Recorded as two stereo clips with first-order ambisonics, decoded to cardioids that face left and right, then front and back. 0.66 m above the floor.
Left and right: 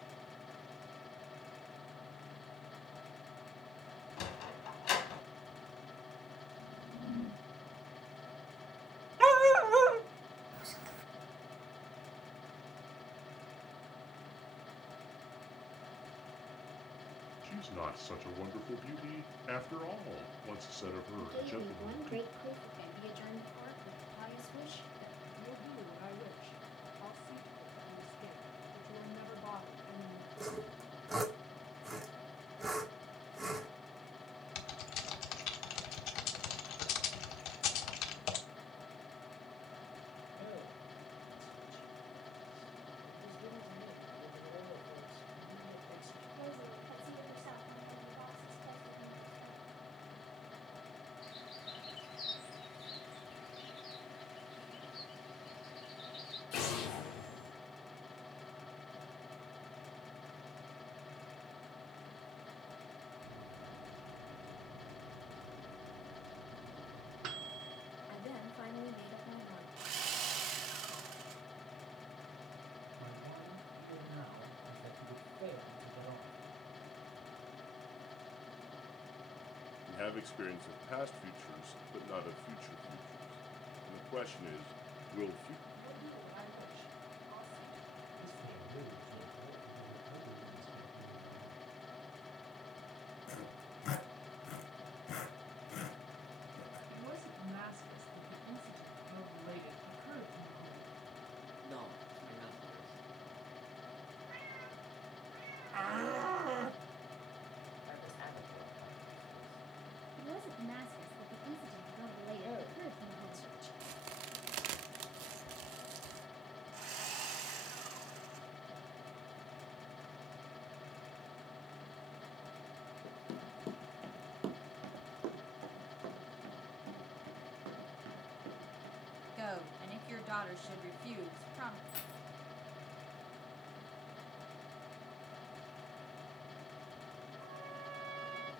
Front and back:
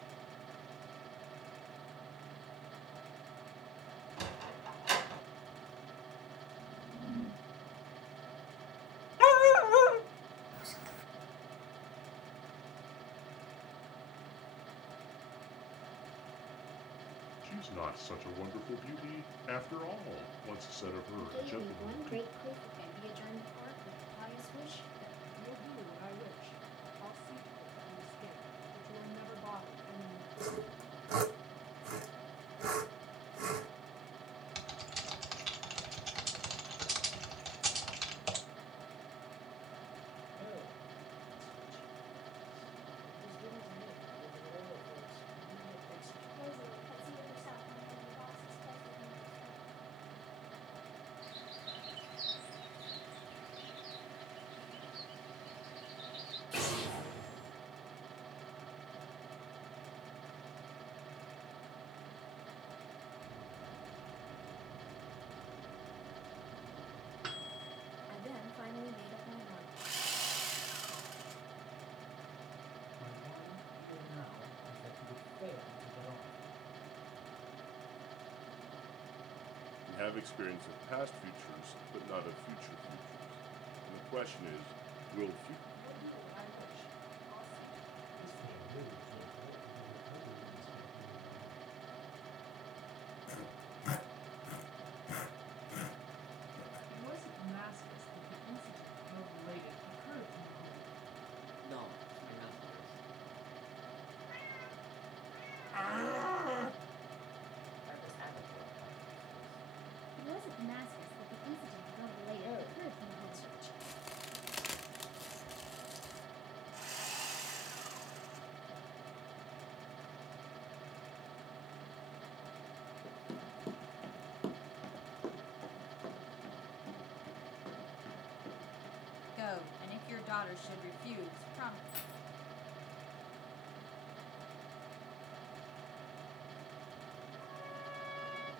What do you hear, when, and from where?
4.2 s a sliding door: 125° left, 1.0 m
6.6 s a whoosh: 120° left, 3 m
9.2 s a dog barking: 10° right, 0.7 m
10.5 s whispering: 135° right, 0.5 m
17.4 s a man speaking: 30° left, 1.0 m
21.2 s a woman speaking: 130° right, 5.5 m
22.8 s a woman speaking: 85° left, 2.5 m
25.3 s a woman speaking: 125° left, 1.5 m
30.4 s sawing: 170° right, 1.4 m
34.5 s typing on a keyboard: 110° left, 1.3 m
40.3 s a man speaking: 110° left, 3 m
46.4 s a woman speaking: 80° right, 1.2 m
51.2 s a bird: 150° left, 2 m
56.5 s an explosion: 110° left, 2 m
63.2 s a microwave: 130° right, 5.5 m
68.1 s a woman speaking: 110° left, 3 m
69.8 s sawing: 130° right, 1.4 m
73.0 s a man speaking: 110° right, 2.5 m
79.9 s a man speaking: 145° left, 0.8 m
85.7 s a woman speaking: 130° right, 5.5 m
88.2 s a man speaking: 145° right, 4.5 m
93.3 s sawing: 45° left, 1.8 m
96.9 s a woman speaking: 140° right, 5 m
101.6 s a man speaking: 170° right, 1.6 m
104.3 s a cat meowing: 140° right, 3.5 m
105.7 s a shout: 115° right, 1.1 m
107.9 s a woman speaking: 110° left, 3.5 m
110.2 s a woman speaking: 155° right, 0.7 m
112.4 s a man speaking: 25° left, 1.1 m
113.8 s a crack: 85° right, 0.6 m
116.7 s sawing: 125° right, 5.5 m
123.0 s running footsteps: 85° left, 1.2 m; by 129.3 s 100° right, 5 m
129.4 s a woman speaking: 10° right, 1.0 m
131.9 s keys jangling: 55° left, 0.8 m
137.4 s a trumpet: 125° right, 1.8 m